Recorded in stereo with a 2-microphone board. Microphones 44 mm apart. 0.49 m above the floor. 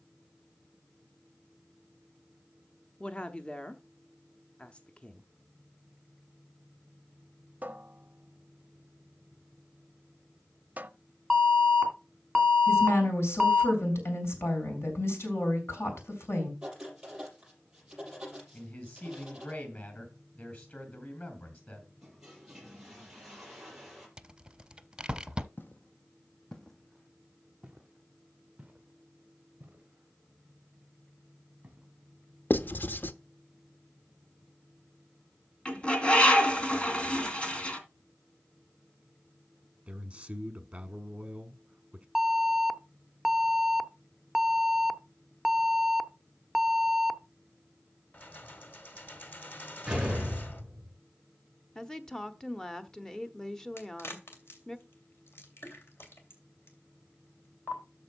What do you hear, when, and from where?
3.0 s a woman speaking: 25° left (ahead or behind), 0.8 m
7.6 s a cupboard door: 40° right (ahead or behind), 0.7 m
11.3 s an alarm: centre (ahead or behind), 2.5 m
12.7 s a woman speaking: 75° left (ahead or behind), 4.5 m
16.6 s writing: 15° right (ahead or behind), 6.5 m
18.5 s a man speaking: 40° left (ahead or behind), 4 m
22.0 s a toilet flushing: 10° right (ahead or behind), 4.5 m
24.2 s a rattle: 20° right (ahead or behind), 0.6 m
25.6 s footsteps: 50° left (ahead or behind), 0.9 m; by 31.9 s 30° right (ahead or behind), 4.5 m
32.5 s writing: 50° left (ahead or behind), 0.7 m
35.6 s a bird: 25° left (ahead or behind), 2 m
39.9 s a man speaking: 25° right (ahead or behind), 0.9 m
42.1 s an alarm: 5° left (ahead or behind), 0.7 m
48.1 s keys jangling: 45° left (ahead or behind), 1.8 m
49.9 s an explosion: 15° right (ahead or behind), 5.5 m
51.8 s a woman speaking: 15° left (ahead or behind), 0.9 m
53.8 s a crack: 65° left (ahead or behind), 2.5 m